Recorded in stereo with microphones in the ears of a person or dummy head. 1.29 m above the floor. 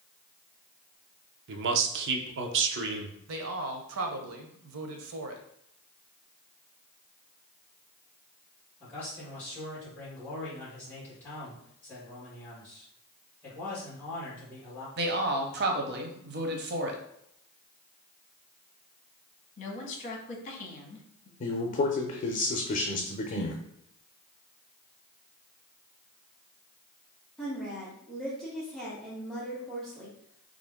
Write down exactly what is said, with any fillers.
We must keep upstream. They all probably voted for it. Augustine was sure to bring glory on his native town, said Romanianus. It was an honor to be allowed. They all probably voted for it. No one struck with the hand. He reported his suspicions to the king. Hunrad lifted his head and muttered hoarsely,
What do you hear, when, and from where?
1.5 s a man speaking: 65° right (ahead or behind), 0.7 m
3.3 s a man speaking: 75° right (ahead or behind), 0.7 m
8.8 s a man speaking: 10° left (ahead or behind), 2.0 m
15.0 s a man speaking: 50° right (ahead or behind), 0.7 m
19.6 s a woman speaking: 45° left (ahead or behind), 1.2 m
21.4 s a man speaking: 35° left (ahead or behind), 0.5 m
27.4 s a woman speaking: centre (ahead or behind), 0.9 m